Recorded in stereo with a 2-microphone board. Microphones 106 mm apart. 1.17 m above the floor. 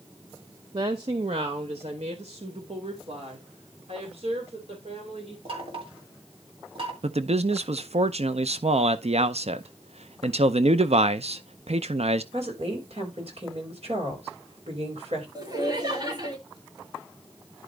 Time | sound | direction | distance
0.7 | a woman speaking | 50° right (ahead or behind) | 0.7 m
5.5 | knocking | 60° right (ahead or behind) | 3 m
7.0 | a man speaking | 80° right | 0.6 m
12.3 | a woman speaking | 70° right (ahead or behind) | 4.5 m
15.3 | laughter | 40° right (ahead or behind) | 3 m